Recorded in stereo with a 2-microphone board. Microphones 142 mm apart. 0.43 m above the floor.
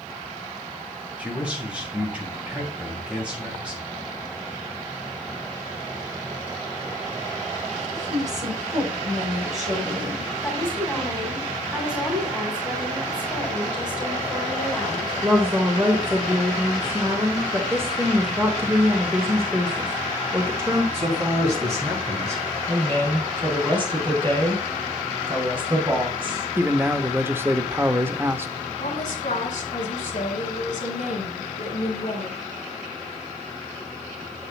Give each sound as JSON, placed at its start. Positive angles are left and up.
{"t": 1.2, "sound": "a man speaking", "side_deg": -10, "distance_m": 3.0}
{"t": 8.0, "sound": "a woman speaking", "side_deg": -60, "distance_m": 6.0}
{"t": 10.4, "sound": "a woman speaking", "side_deg": -5, "distance_m": 7.0}
{"t": 15.2, "sound": "a woman speaking", "side_deg": -20, "distance_m": 1.6}
{"t": 20.9, "sound": "a man speaking", "side_deg": -50, "distance_m": 5.0}
{"t": 22.7, "sound": "a woman speaking", "side_deg": -40, "distance_m": 5.0}
{"t": 26.6, "sound": "a man speaking", "side_deg": -15, "distance_m": 0.8}
{"t": 28.8, "sound": "a woman speaking", "side_deg": 60, "distance_m": 2.5}